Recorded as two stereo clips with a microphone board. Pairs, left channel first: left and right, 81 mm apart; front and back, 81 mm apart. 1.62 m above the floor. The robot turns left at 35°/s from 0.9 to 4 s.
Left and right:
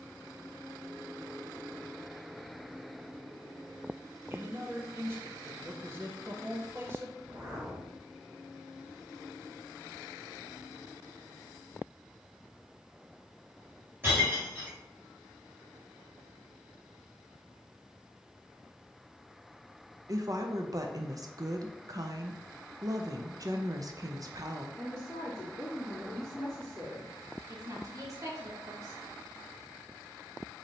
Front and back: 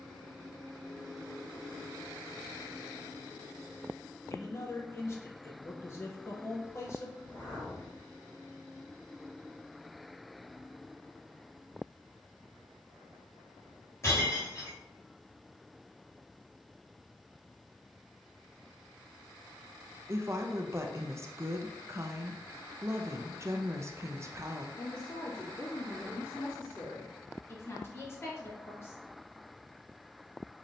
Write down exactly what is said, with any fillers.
Another instant, it looked as if the whole place had... If I were but in this good, kind, loving, generous king's power. And besides, it wouldn't be the least necessary. It's not to be expected, of course.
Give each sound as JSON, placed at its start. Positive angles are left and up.
{"t": 4.3, "sound": "a man speaking", "azimuth_deg": -45, "distance_m": 0.8}
{"t": 7.2, "sound": "a whoosh", "azimuth_deg": -45, "distance_m": 1.3}
{"t": 14.0, "sound": "breaking glass", "azimuth_deg": -40, "distance_m": 2.0}
{"t": 20.1, "sound": "a woman speaking", "azimuth_deg": -125, "distance_m": 0.5}
{"t": 24.8, "sound": "a woman speaking", "azimuth_deg": 5, "distance_m": 1.9}
{"t": 27.5, "sound": "a woman speaking", "azimuth_deg": -55, "distance_m": 1.1}